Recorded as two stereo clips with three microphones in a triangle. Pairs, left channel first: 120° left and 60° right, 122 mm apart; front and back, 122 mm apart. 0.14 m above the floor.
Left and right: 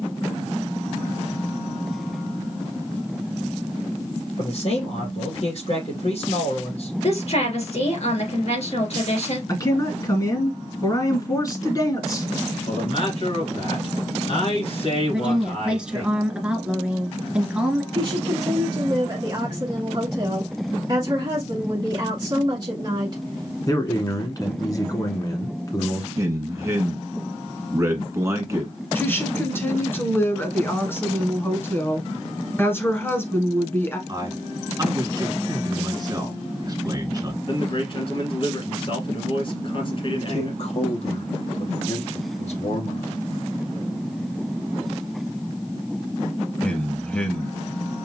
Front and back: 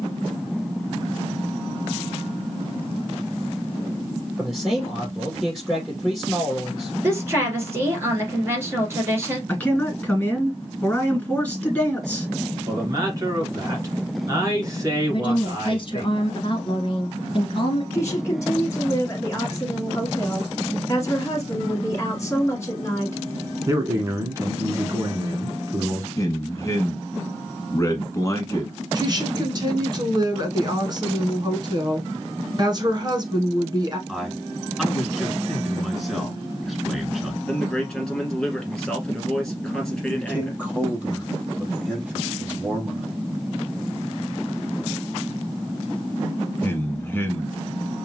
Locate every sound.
4.4 s a man speaking: 95° left, 4 m
7.0 s a woman speaking: 115° left, 2.5 m
9.5 s a man speaking: 75° left, 2.5 m
12.7 s a man speaking: 130° left, 2 m
15.1 s a woman speaking: 20° left, 1.4 m
17.9 s a woman speaking: 50° right, 1.3 m
23.7 s a man speaking: 145° left, 1.2 m
26.2 s a man speaking: 25° right, 1.1 m
28.9 s a woman speaking: straight behind, 1.3 m
34.1 s a man speaking: 90° right, 2.0 m
37.5 s a man speaking: 85° left, 2.5 m
40.1 s a man speaking: 105° left, 3.5 m
46.6 s a man speaking: 50° left, 1.1 m